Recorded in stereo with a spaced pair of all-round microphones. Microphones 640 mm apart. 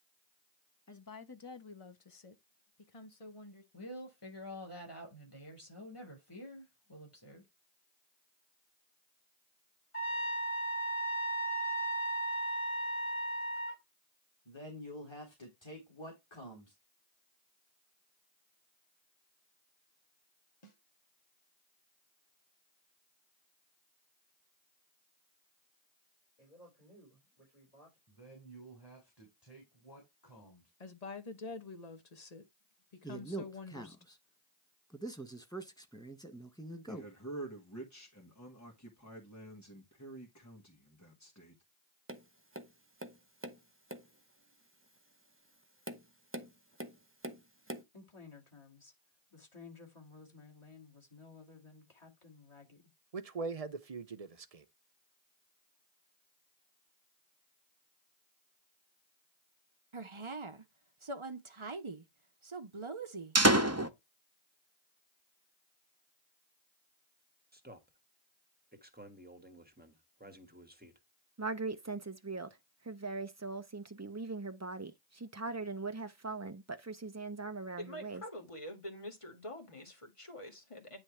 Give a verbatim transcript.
As by the dead we love to sit, become so wondered. We'll figure all that out in a day or so, never fear, Will observed. Then you'll have to take what comes. A little canoe, which we bought. Then you'll have to take what comes. As by the dead we love to sit, become so wondrous. Cows, but this was his first experience at milking a goat. He had heard of rich and unoccupied lands in Perry County in that state. In plainer terms, the stranger from Rosemary Lane was no other than Captain Wragge. Which way had the fugitive escaped? Her hair, so untidy, so blowsy. Stop, exclaimed the old Englishman, rising to his feet. Marguerite's senses reeled. Her very soul seemed to be leaving her body. She tottered and would have fallen, but for Suzanne's arm around her waist. It might probably have been Mister Daubney's for choice, had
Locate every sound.
0.9 s a woman speaking: 25° left (ahead or behind), 0.9 m; by 3.6 s 55° left (ahead or behind), 1.3 m
3.7 s a woman speaking: 40° left (ahead or behind), 5.5 m
9.9 s a trumpet: 50° left (ahead or behind), 4 m
14.4 s a man speaking: 45° left (ahead or behind), 2.5 m
20.6 s a snare drum: 50° left (ahead or behind), 1.3 m
26.4 s a man speaking: 65° left (ahead or behind), 4 m
28.1 s a man speaking: 40° left (ahead or behind), 3.5 m
30.8 s a woman speaking: 80° left, 1.3 m
33.0 s a man speaking: 5° left (ahead or behind), 1.4 m
36.9 s a man speaking: 25° left (ahead or behind), 1.4 m
42.1 s tapping: 20° right (ahead or behind), 0.9 m
47.9 s a woman speaking: 50° left (ahead or behind), 2.5 m
53.1 s a man speaking: 65° right (ahead or behind), 0.9 m
59.9 s a woman speaking: 50° right (ahead or behind), 0.9 m
63.4 s a door slam: 25° right (ahead or behind), 0.6 m
67.5 s a man speaking: 15° right (ahead or behind), 1.4 m
71.4 s a woman speaking: 25° right (ahead or behind), 0.6 m
77.8 s a woman speaking: 55° left (ahead or behind), 1.9 m